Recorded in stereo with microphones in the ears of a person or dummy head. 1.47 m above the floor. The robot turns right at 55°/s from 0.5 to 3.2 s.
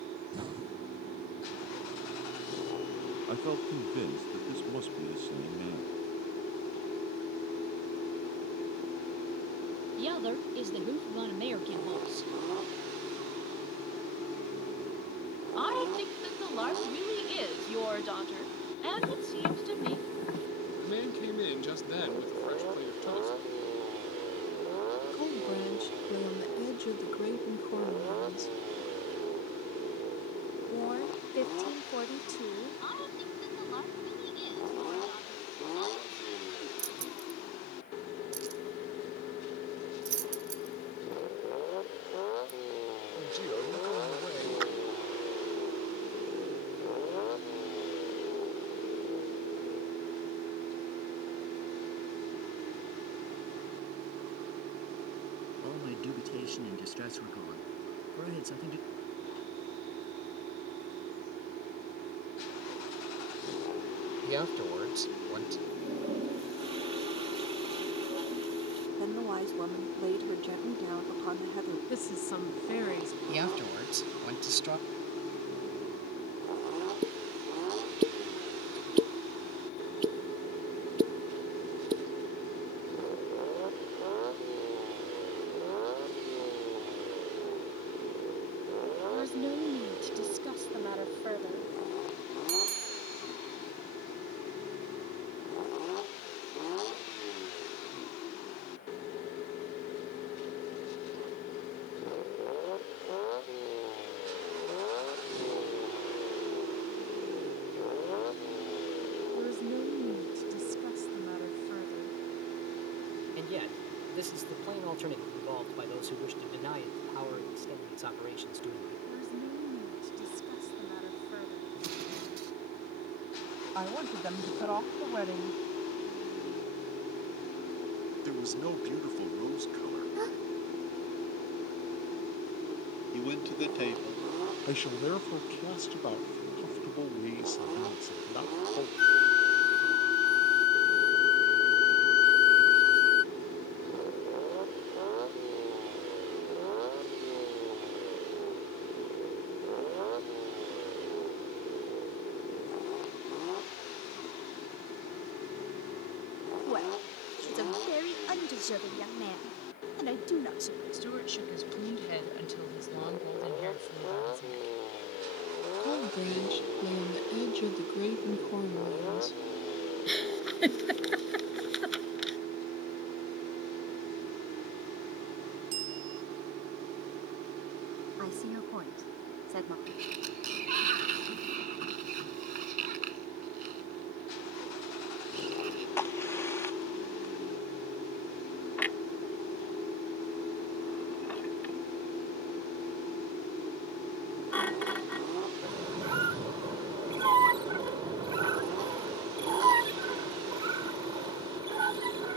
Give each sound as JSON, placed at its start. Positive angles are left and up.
{"t": 0.3, "sound": "an explosion", "side_deg": -20}
{"t": 3.3, "sound": "a man speaking", "side_deg": -40}
{"t": 10.0, "sound": "a woman speaking", "side_deg": -40}
{"t": 15.6, "sound": "a woman speaking", "side_deg": 0}
{"t": 19.0, "sound": "tapping", "side_deg": 45}
{"t": 20.8, "sound": "a man speaking", "side_deg": 75}
{"t": 25.1, "sound": "a woman speaking", "side_deg": 55}
{"t": 30.7, "sound": "a woman speaking", "side_deg": 55}
{"t": 32.8, "sound": "a woman speaking", "side_deg": 25}
{"t": 36.8, "sound": "keys jangling", "side_deg": -65}
{"t": 43.1, "sound": "a man speaking", "side_deg": 20}
{"t": 44.6, "sound": "a clap", "side_deg": -80}
{"t": 55.6, "sound": "a man speaking", "side_deg": -45}
{"t": 64.2, "sound": "a man speaking", "side_deg": -25}
{"t": 65.7, "sound": "a toilet flushing", "side_deg": -25}
{"t": 69.0, "sound": "a woman speaking", "side_deg": -25}
{"t": 71.9, "sound": "a woman speaking", "side_deg": 55}
{"t": 73.3, "sound": "a man speaking", "side_deg": -65}
{"t": 77.0, "sound": "a pop", "side_deg": -30}
{"t": 89.1, "sound": "a woman speaking", "side_deg": -30}
{"t": 92.5, "sound": "a bell", "side_deg": -80}
{"t": 109.3, "sound": "a woman speaking", "side_deg": -55}
{"t": 113.3, "sound": "a man speaking", "side_deg": -35}
{"t": 119.1, "sound": "a woman speaking", "side_deg": -65}
{"t": 121.8, "sound": "an explosion", "side_deg": -60}
{"t": 123.8, "sound": "a woman speaking", "side_deg": -5}
{"t": 128.2, "sound": "a man speaking", "side_deg": -80}
{"t": 130.2, "sound": "a gasp", "side_deg": -15}
{"t": 133.1, "sound": "a man speaking", "side_deg": 40}
{"t": 134.7, "sound": "a man speaking", "side_deg": 45}
{"t": 139.0, "sound": "a flute", "side_deg": 70}
{"t": 156.7, "sound": "a woman speaking", "side_deg": 75}
{"t": 160.9, "sound": "a woman speaking", "side_deg": 70}
{"t": 165.8, "sound": "a woman speaking", "side_deg": 35}
{"t": 170.1, "sound": "a giggle", "side_deg": -5}
{"t": 175.7, "sound": "a bell", "side_deg": -80}
{"t": 178.2, "sound": "a woman speaking", "side_deg": -75}
{"t": 179.9, "sound": "a sliding door", "side_deg": -50}
{"t": 186.0, "sound": "a crack", "side_deg": 15}
{"t": 188.8, "sound": "a clunk", "side_deg": 10}
{"t": 195.6, "sound": "a squeak", "side_deg": -20}